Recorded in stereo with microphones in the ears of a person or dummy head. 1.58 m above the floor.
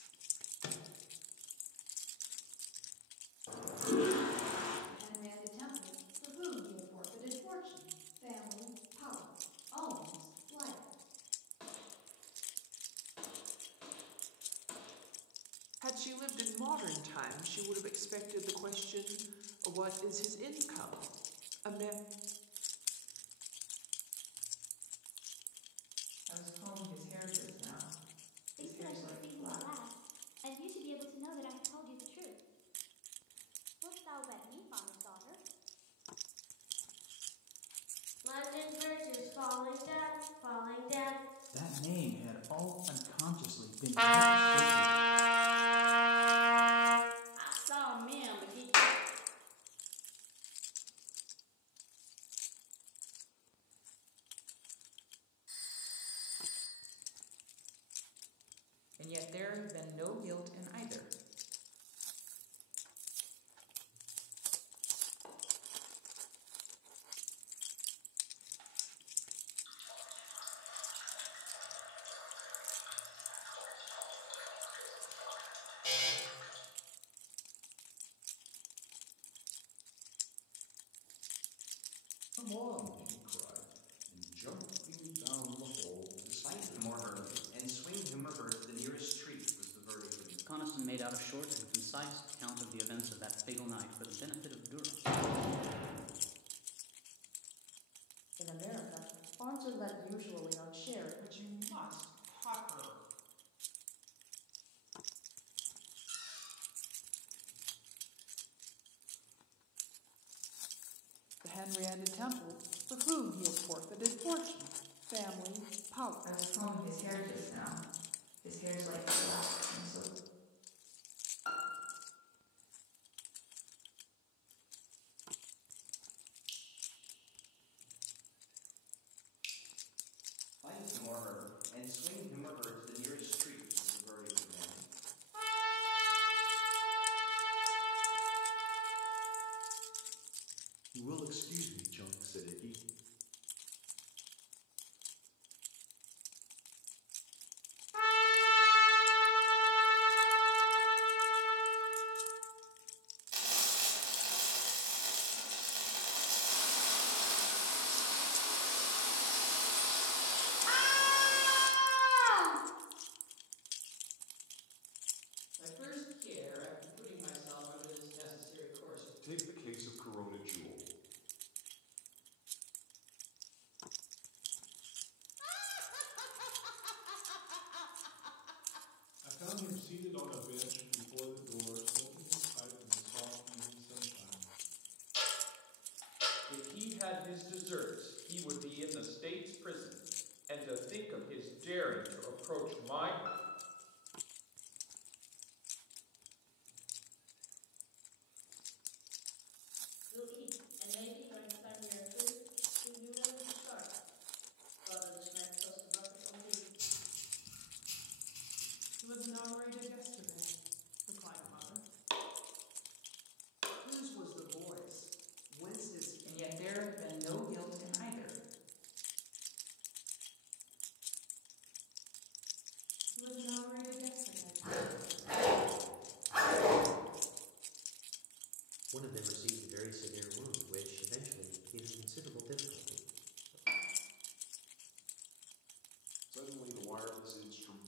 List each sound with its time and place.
0.6 s a microwave: 80° left, 0.6 m
3.5 s a toilet flushing: 35° left (ahead or behind), 1.0 m
4.9 s a woman speaking: 15° left (ahead or behind), 2.5 m
11.6 s a gunshot: centre (ahead or behind), 1.7 m
15.8 s a woman speaking: 65° right (ahead or behind), 0.5 m
20.9 s a splash: 45° right (ahead or behind), 0.6 m
26.3 s a woman speaking: 5° right (ahead or behind), 2.5 m
28.6 s a woman speaking: 35° left (ahead or behind), 0.7 m
33.8 s a woman speaking: 30° right (ahead or behind), 0.7 m
38.2 s singing: 60° left (ahead or behind), 1.1 m
41.5 s a man speaking: 75° left (ahead or behind), 0.5 m
44.0 s a trumpet: 5° right (ahead or behind), 0.7 m
47.4 s a woman speaking: 45° right (ahead or behind), 0.5 m
48.7 s a clap: 75° left (ahead or behind), 0.7 m
55.5 s a phone ringing: 40° left (ahead or behind), 3 m
59.0 s a woman speaking: 60° right (ahead or behind), 0.6 m
65.2 s a splash: centre (ahead or behind), 1.1 m
69.7 s a running tap: 60° left (ahead or behind), 1.9 m
75.8 s a buzzer: 25° left (ahead or behind), 3 m
82.4 s a man speaking: 45° left (ahead or behind), 1.2 m
86.4 s a man speaking: 80° left, 1.6 m
90.5 s a man speaking: 10° right (ahead or behind), 0.5 m
95.0 s an explosion: 10° left (ahead or behind), 2.5 m
98.4 s a woman speaking: 20° left (ahead or behind), 1.3 m
101.2 s a woman speaking: 30° right (ahead or behind), 1.2 m
106.1 s a cupboard door: 45° left (ahead or behind), 3 m
111.4 s a woman speaking: 15° right (ahead or behind), 0.5 m
116.2 s a woman speaking: 45° left (ahead or behind), 2.5 m
119.1 s breaking glass: 30° left (ahead or behind), 1.4 m
121.5 s a piano: 40° left (ahead or behind), 1.0 m
126.5 s dripping: 5° left (ahead or behind), 0.7 m
130.6 s a man speaking: 30° left (ahead or behind), 1.8 m
135.3 s a trumpet: 5° right (ahead or behind), 1.8 m
140.9 s a man speaking: 45° left (ahead or behind), 0.7 m
147.9 s a trumpet: 50° left (ahead or behind), 1.1 m
153.3 s frying: 20° right (ahead or behind), 1.6 m
156.5 s frying: 20° left (ahead or behind), 2.5 m
160.7 s a scream: 10° left (ahead or behind), 1.7 m
165.6 s a woman speaking: 20° left (ahead or behind), 3 m
169.2 s a man speaking: 25° left (ahead or behind), 1.1 m
175.4 s laughter: 45° left (ahead or behind), 0.9 m
179.2 s a man speaking: 50° left (ahead or behind), 2 m
185.1 s ticking: 35° left (ahead or behind), 2.5 m
186.5 s a woman speaking: 10° right (ahead or behind), 1.3 m
193.2 s a piano: 40° left (ahead or behind), 1.2 m
200.1 s a woman speaking: 75° left (ahead or behind), 2.5 m
206.8 s writing: 70° left (ahead or behind), 1.3 m
209.0 s a woman speaking: 70° left (ahead or behind), 1.1 m
212.1 s chopping: 60° right (ahead or behind), 0.8 m
213.8 s a woman speaking: 70° left (ahead or behind), 1.6 m
216.2 s a woman speaking: 55° left (ahead or behind), 1.6 m
223.2 s a woman speaking: 30° left (ahead or behind), 2 m
224.6 s a zipper: 5° right (ahead or behind), 2 m
228.9 s a man speaking: 50° right (ahead or behind), 0.5 m
233.7 s a piano: 10° left (ahead or behind), 0.8 m
236.3 s a man speaking: 20° left (ahead or behind), 1.0 m